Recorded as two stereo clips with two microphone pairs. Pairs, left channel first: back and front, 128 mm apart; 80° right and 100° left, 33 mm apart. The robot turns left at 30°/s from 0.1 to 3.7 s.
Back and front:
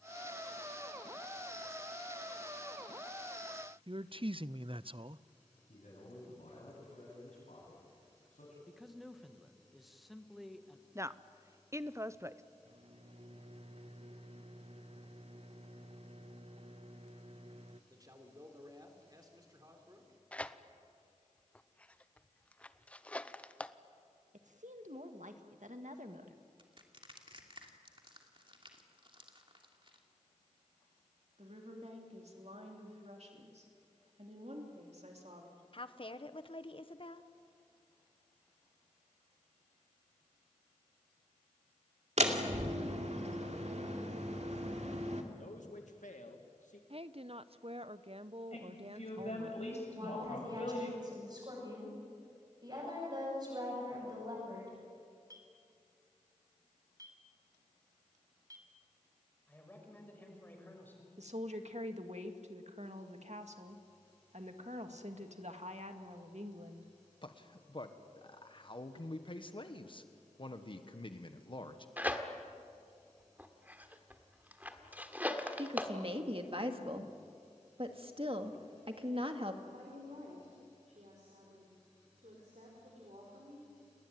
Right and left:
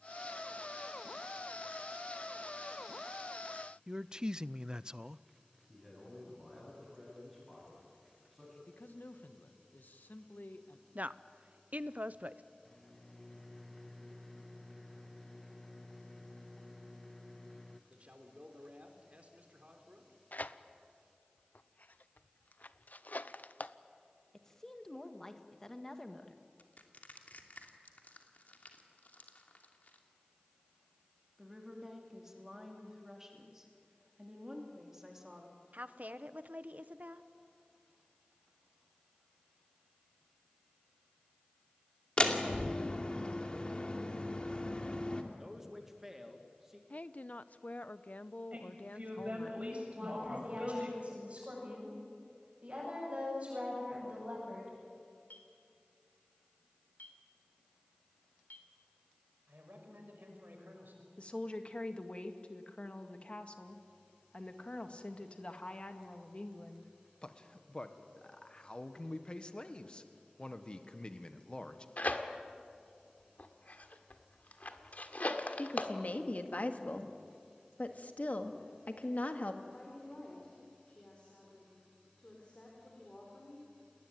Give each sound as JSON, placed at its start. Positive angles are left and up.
{"t": 3.9, "sound": "a man speaking", "azimuth_deg": 40, "distance_m": 0.5}
{"t": 5.7, "sound": "a man speaking", "azimuth_deg": -170, "distance_m": 9.0}
{"t": 8.7, "sound": "a man speaking", "azimuth_deg": -90, "distance_m": 1.3}
{"t": 10.9, "sound": "a woman speaking", "azimuth_deg": 65, "distance_m": 0.8}
{"t": 12.7, "sound": "a microwave", "azimuth_deg": 0, "distance_m": 0.8}
{"t": 17.9, "sound": "a man speaking", "azimuth_deg": 55, "distance_m": 3.5}
{"t": 20.3, "sound": "tearing paper", "azimuth_deg": -100, "distance_m": 0.8}
{"t": 24.3, "sound": "a woman speaking", "azimuth_deg": -5, "distance_m": 1.8}
{"t": 26.6, "sound": "crushing", "azimuth_deg": -45, "distance_m": 2.5}
{"t": 31.4, "sound": "a woman speaking", "azimuth_deg": 25, "distance_m": 3.5}
{"t": 35.7, "sound": "a woman speaking", "azimuth_deg": 135, "distance_m": 1.1}
{"t": 42.2, "sound": "a door slam", "azimuth_deg": -20, "distance_m": 2.5}
{"t": 45.4, "sound": "a man speaking", "azimuth_deg": 180, "distance_m": 2.0}
{"t": 46.9, "sound": "a woman speaking", "azimuth_deg": -40, "distance_m": 0.8}
{"t": 48.5, "sound": "a woman speaking", "azimuth_deg": 150, "distance_m": 7.0}
{"t": 49.9, "sound": "a woman speaking", "azimuth_deg": 45, "distance_m": 8.5}
{"t": 55.3, "sound": "a clink", "azimuth_deg": -60, "distance_m": 3.0}
{"t": 59.5, "sound": "a man speaking", "azimuth_deg": 105, "distance_m": 6.0}
{"t": 61.2, "sound": "a woman speaking", "azimuth_deg": -25, "distance_m": 2.0}
{"t": 67.2, "sound": "a man speaking", "azimuth_deg": -135, "distance_m": 1.3}
{"t": 72.0, "sound": "tearing paper", "azimuth_deg": -75, "distance_m": 1.7}
{"t": 75.6, "sound": "a woman speaking", "azimuth_deg": -45, "distance_m": 2.0}
{"t": 79.6, "sound": "a woman speaking", "azimuth_deg": -20, "distance_m": 5.0}